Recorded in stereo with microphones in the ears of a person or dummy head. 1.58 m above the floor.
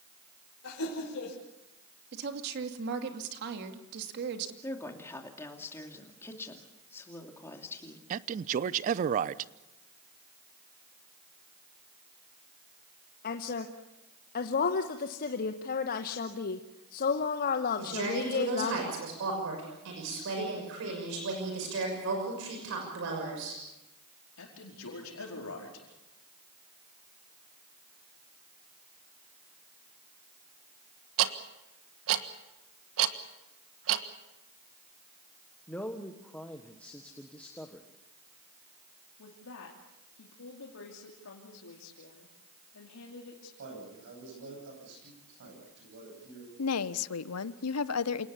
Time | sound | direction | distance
0.6 | laughter | 70° left (ahead or behind) | 5 m
2.1 | a woman speaking | 55° right (ahead or behind) | 2.5 m
4.6 | a woman speaking | 20° left (ahead or behind) | 2.5 m
8.1 | a man speaking | 40° right (ahead or behind) | 0.7 m
13.2 | a woman speaking | 55° left (ahead or behind) | 1.1 m
17.8 | a woman speaking | 85° right | 6.5 m
24.4 | a man speaking | 75° left (ahead or behind) | 4.5 m
31.2 | ticking | 70° right (ahead or behind) | 1.3 m
35.7 | a man speaking | centre (ahead or behind) | 1.3 m
39.2 | a woman speaking | 70° left (ahead or behind) | 3 m
43.6 | a man speaking | 70° right (ahead or behind) | 9.5 m
46.6 | a woman speaking | 85° left | 1.0 m